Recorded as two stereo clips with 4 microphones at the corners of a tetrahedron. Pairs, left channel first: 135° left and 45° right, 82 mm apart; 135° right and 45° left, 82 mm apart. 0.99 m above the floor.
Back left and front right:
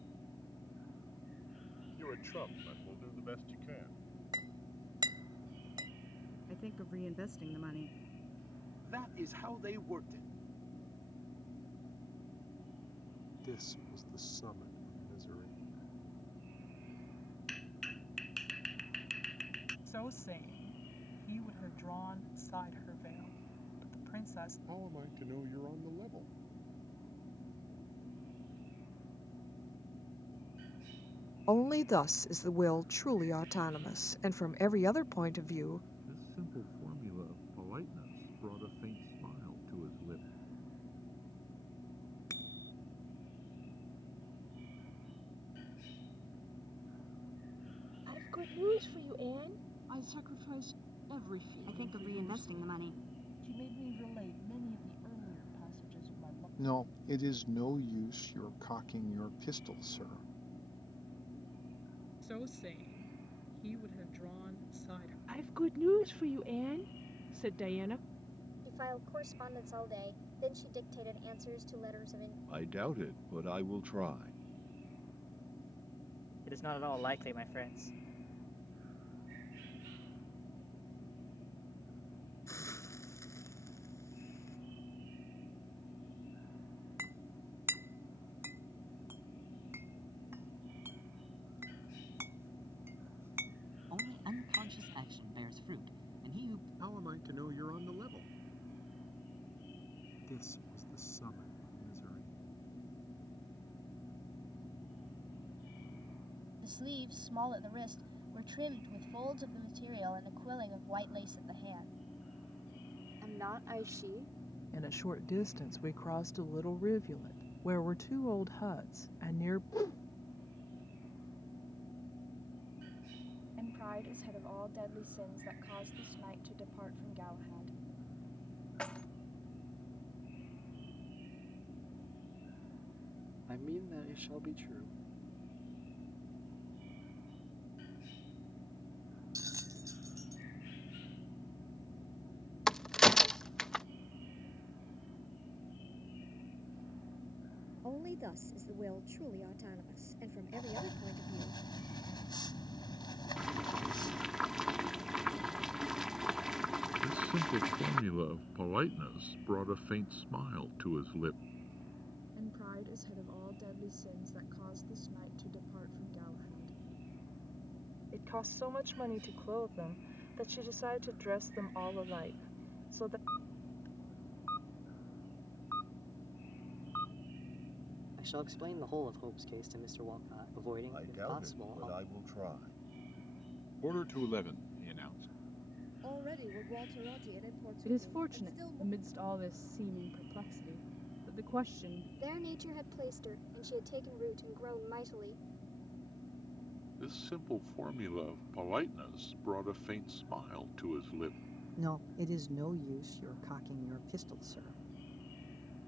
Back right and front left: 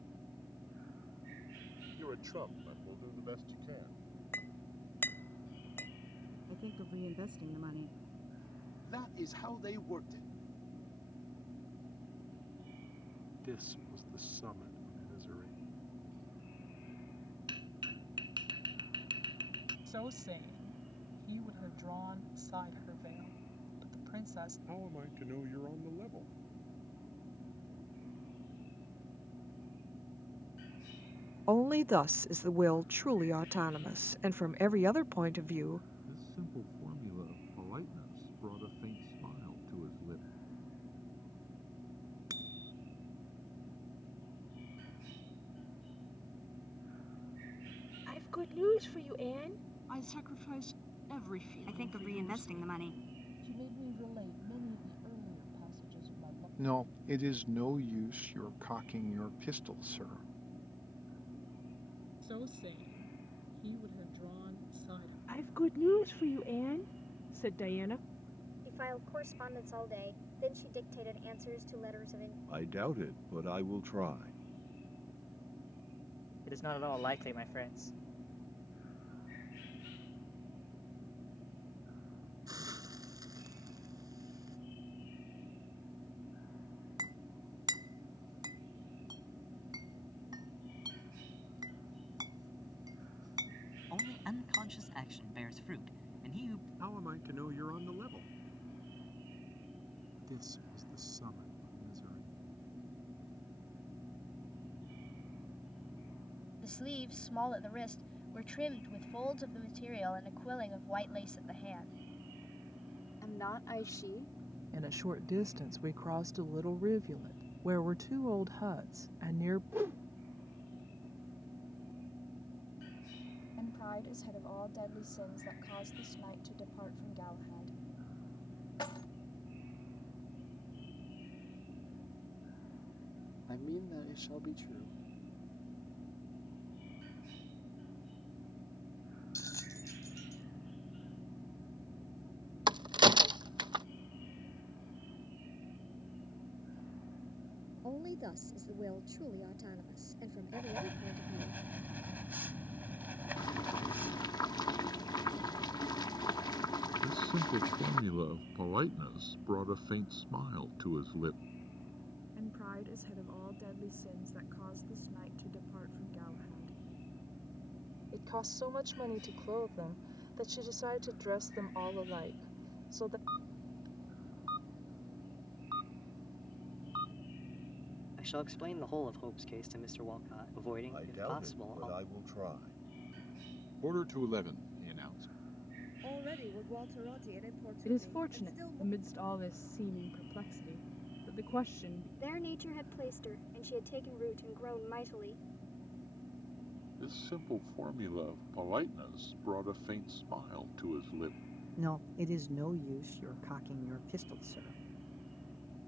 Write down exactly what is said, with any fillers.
You're a chump, but we'll do the best you can. I think of reinvesting the money. That is how they worked it. This was the summit of misery. So saying, he would have drawn aside her veil, but the princess... How am I to know you're on the level? Only thus is the will truly autonomous, and from every other point of view... This simple formula of politeness brought a faint smile to his lips. I've good news for you, Anne. I sacrificed every feeling. I think of reinvesting the money. She made me relate many of the earlier passages of my book. No, it is no use your cocking your pistol, sir. So saying, he would have drawn aside her. I've good news for you, Anne, said Diana. He filed correspondence all day. Then she dictated answers to letters of in... I doubt it, but I will try. It is not at all likely, my friends. Only unconscious action bears fruit, and he who... How am I to know you're on the level? This was the summit of misery. The sleeves, small at the wrist, were trimmed with folds of the material and a quilling of white lace at the hand. Am not I she? In a short distance we crossed a little rivulet, where were two old huts, and near... And pride is head of all deadly sins that caused this knight to depart from Galahad. I mean that it shall be true. Only thus is the will truly autonomous, and from every other point of view. This simple formula of politeness brought a faint smile to his lip. And pride is head of all deadly sins that caused this knight to depart from Galahad. It cost so much money to clothe them that she decided to dress them all alike, so that... I shall explain the whole of Hope's case to Mister Walcott, avoiding, I if doubt possible, it, but I will try. Order to eleven, he announced. Already were Gualterotti and imports. It is fortunate, amidst all this seeming perplexity, that the question... There nature had placed her, and she had taken root and grown mightily. This simple formula of politeness brought a faint smile to his lip. No, it is no use your cocking your pistol, sir.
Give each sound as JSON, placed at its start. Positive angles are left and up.
{"t": 2.0, "sound": "a man speaking", "azimuth_deg": 85}
{"t": 4.3, "sound": "a clink", "azimuth_deg": -75}
{"t": 6.5, "sound": "a woman speaking", "azimuth_deg": 40}
{"t": 8.8, "sound": "a man speaking", "azimuth_deg": -105}
{"t": 13.4, "sound": "a man speaking", "azimuth_deg": 115}
{"t": 17.5, "sound": "a clap", "azimuth_deg": 50}
{"t": 19.9, "sound": "a woman speaking", "azimuth_deg": 80}
{"t": 24.7, "sound": "a man speaking", "azimuth_deg": -10}
{"t": 31.5, "sound": "a woman speaking", "azimuth_deg": 100}
{"t": 36.1, "sound": "a man speaking", "azimuth_deg": 5}
{"t": 42.3, "sound": "a bicycle bell", "azimuth_deg": 85}
{"t": 48.1, "sound": "a woman speaking", "azimuth_deg": -45}
{"t": 49.9, "sound": "a woman speaking", "azimuth_deg": -55}
{"t": 51.7, "sound": "a woman speaking", "azimuth_deg": -35}
{"t": 53.4, "sound": "a woman speaking", "azimuth_deg": 55}
{"t": 56.6, "sound": "a man speaking", "azimuth_deg": 115}
{"t": 62.2, "sound": "a woman speaking", "azimuth_deg": 40}
{"t": 65.3, "sound": "a woman speaking", "azimuth_deg": -110}
{"t": 68.7, "sound": "a woman speaking", "azimuth_deg": -10}
{"t": 72.5, "sound": "a man speaking", "azimuth_deg": 10}
{"t": 76.5, "sound": "a man speaking", "azimuth_deg": 180}
{"t": 82.5, "sound": "a hiss", "azimuth_deg": 85}
{"t": 87.0, "sound": "a clink", "azimuth_deg": 10}
{"t": 93.9, "sound": "a man speaking", "azimuth_deg": -40}
{"t": 96.8, "sound": "a man speaking", "azimuth_deg": -10}
{"t": 100.3, "sound": "a man speaking", "azimuth_deg": 80}
{"t": 106.6, "sound": "a woman speaking", "azimuth_deg": -60}
{"t": 113.2, "sound": "a woman speaking", "azimuth_deg": -90}
{"t": 114.7, "sound": "a woman speaking", "azimuth_deg": 90}
{"t": 119.7, "sound": "a whoosh", "azimuth_deg": 100}
{"t": 123.6, "sound": "a woman speaking", "azimuth_deg": -115}
{"t": 128.8, "sound": "keys jangling", "azimuth_deg": -150}
{"t": 133.5, "sound": "a man speaking", "azimuth_deg": -115}
{"t": 139.3, "sound": "a bell", "azimuth_deg": -90}
{"t": 142.7, "sound": "a crack", "azimuth_deg": 50}
{"t": 147.8, "sound": "a woman speaking", "azimuth_deg": 10}
{"t": 150.5, "sound": "writing", "azimuth_deg": 110}
{"t": 153.4, "sound": "boiling", "azimuth_deg": -130}
{"t": 157.0, "sound": "a man speaking", "azimuth_deg": 25}
{"t": 162.4, "sound": "a woman speaking", "azimuth_deg": -15}
{"t": 168.1, "sound": "a woman speaking", "azimuth_deg": 15}
{"t": 173.3, "sound": "a camera shutter", "azimuth_deg": 75}
{"t": 178.2, "sound": "a man speaking", "azimuth_deg": -55}
{"t": 180.9, "sound": "a man speaking", "azimuth_deg": 0}
{"t": 183.8, "sound": "a man speaking", "azimuth_deg": 80}
{"t": 186.0, "sound": "a woman speaking", "azimuth_deg": -10}
{"t": 187.8, "sound": "a woman speaking", "azimuth_deg": -85}
{"t": 192.2, "sound": "a woman speaking", "azimuth_deg": -75}
{"t": 197.0, "sound": "a man speaking", "azimuth_deg": 35}
{"t": 201.8, "sound": "a man speaking", "azimuth_deg": -10}